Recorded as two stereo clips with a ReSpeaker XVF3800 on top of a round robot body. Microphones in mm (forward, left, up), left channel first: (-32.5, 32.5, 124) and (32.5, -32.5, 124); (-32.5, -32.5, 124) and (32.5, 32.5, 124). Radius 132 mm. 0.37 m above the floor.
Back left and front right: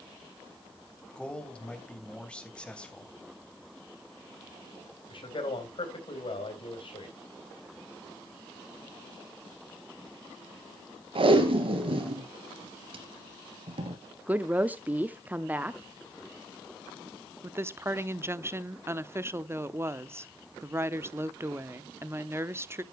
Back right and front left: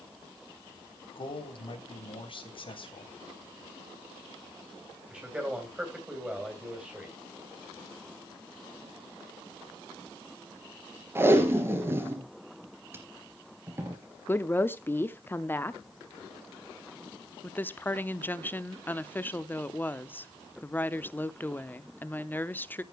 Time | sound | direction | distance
1.1 | a man speaking | 145° right | 2.5 m
5.1 | a man speaking | 120° left | 3.5 m
11.2 | tape being pulled | 20° right | 2.5 m
14.3 | a woman speaking | 95° right | 0.8 m
17.4 | a woman speaking | 85° right | 0.9 m